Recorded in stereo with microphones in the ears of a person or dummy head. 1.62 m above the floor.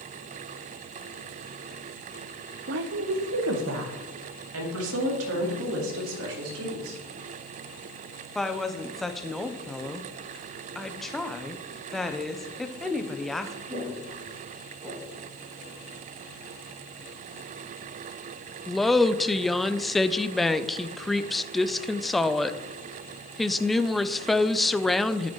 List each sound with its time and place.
2.7 s a woman speaking: 60° right (ahead or behind), 0.9 m; by 7.0 s 80° right, 5 m
8.3 s a woman speaking: centre (ahead or behind), 0.8 m
13.7 s footsteps: 30° right (ahead or behind), 6 m; by 15.7 s 10° right (ahead or behind), 6.5 m
18.7 s a woman speaking: centre (ahead or behind), 0.5 m